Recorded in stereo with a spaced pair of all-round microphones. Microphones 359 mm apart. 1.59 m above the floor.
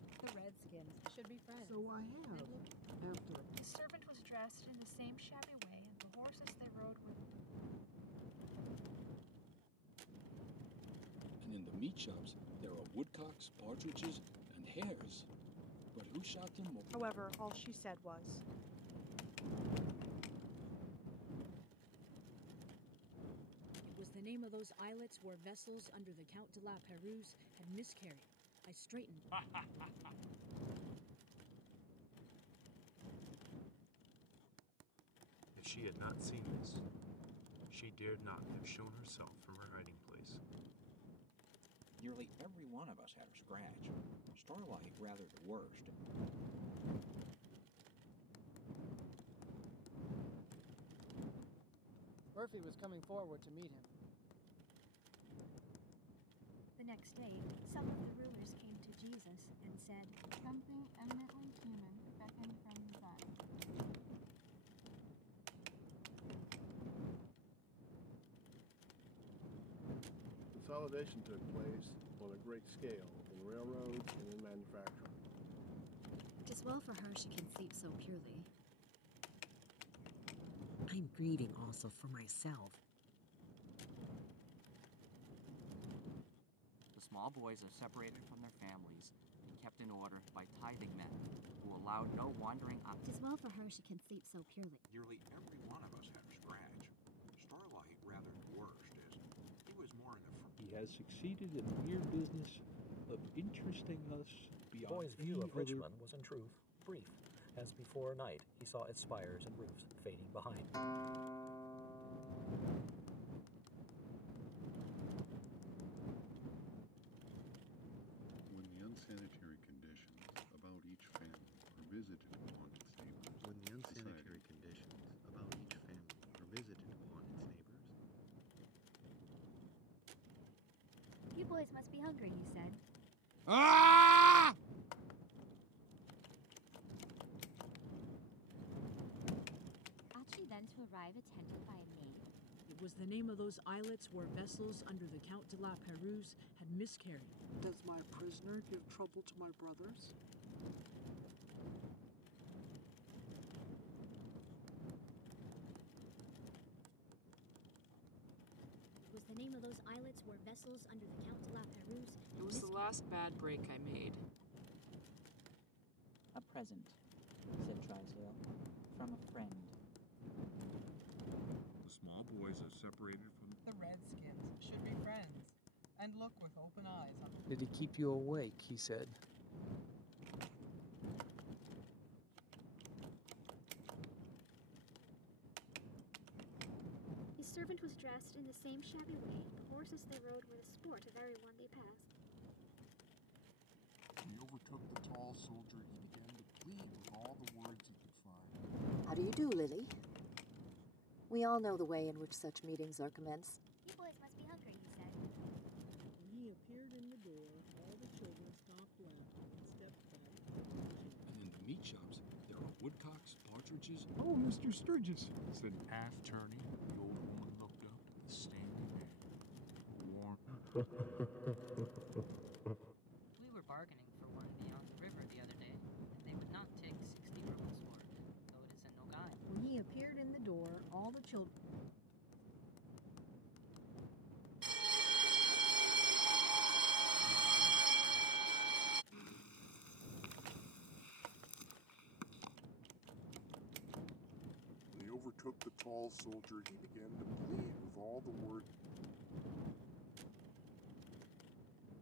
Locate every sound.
0.2 s a woman speaking: 60° left (ahead or behind); by 2.6 s 25° right (ahead or behind)
1.6 s a woman speaking: 40° right (ahead or behind)
3.6 s a woman speaking: 70° right (ahead or behind)
11.4 s a man speaking: 15° right (ahead or behind)
16.9 s a woman speaking: 5° left (ahead or behind)
23.9 s a woman speaking: 25° right (ahead or behind)
29.3 s laughter: 80° left
35.6 s a man speaking: 55° left (ahead or behind)
42.0 s a man speaking: 20° right (ahead or behind)
52.3 s a man speaking: 15° right (ahead or behind)
56.8 s a woman speaking: 70° right (ahead or behind)
60.4 s a woman speaking: 75° right (ahead or behind)
70.5 s a man speaking: 5° right (ahead or behind)
76.5 s a woman speaking: 40° right (ahead or behind)
80.9 s a woman speaking: 45° left (ahead or behind)
87.0 s a man speaking: 65° right (ahead or behind)
93.0 s a woman speaking: 50° right (ahead or behind)
94.9 s a man speaking: 70° right (ahead or behind)
100.6 s a man speaking: 20° left (ahead or behind)
104.8 s a man speaking: 5° left (ahead or behind)
110.7 s a guitar: 10° left (ahead or behind)
118.5 s a man speaking: 40° left (ahead or behind)
123.4 s a man speaking: centre (ahead or behind)
131.4 s a woman speaking: 80° right
133.5 s a scream: 60° right (ahead or behind)
140.1 s a woman speaking: 75° left (ahead or behind)
142.7 s a woman speaking: 40° left (ahead or behind)
147.6 s a woman speaking: 50° right (ahead or behind)
159.0 s a woman speaking: 30° left (ahead or behind)
162.4 s a woman speaking: 60° right (ahead or behind)
166.3 s a man speaking: 15° left (ahead or behind)
171.8 s a man speaking: 60° left (ahead or behind)
173.7 s a woman speaking: 75° right (ahead or behind)
177.5 s a man speaking: 10° left (ahead or behind)
187.4 s a woman speaking: 35° left (ahead or behind)
194.2 s a man speaking: 15° left (ahead or behind)
199.1 s a woman speaking: 10° left (ahead or behind)
203.8 s a woman speaking: 75° right (ahead or behind)
206.2 s a woman speaking: 20° right (ahead or behind)
211.3 s a man speaking: 60° left (ahead or behind)
214.2 s a man speaking: 65° right (ahead or behind)
215.9 s a man speaking: 85° left
220.5 s laughter: 5° left (ahead or behind)
223.4 s a man speaking: 70° left (ahead or behind)
229.5 s a woman speaking: 80° left
234.6 s a bell: 70° right (ahead or behind)
239.1 s breathing: 55° left (ahead or behind)
244.9 s a man speaking: 10° left (ahead or behind)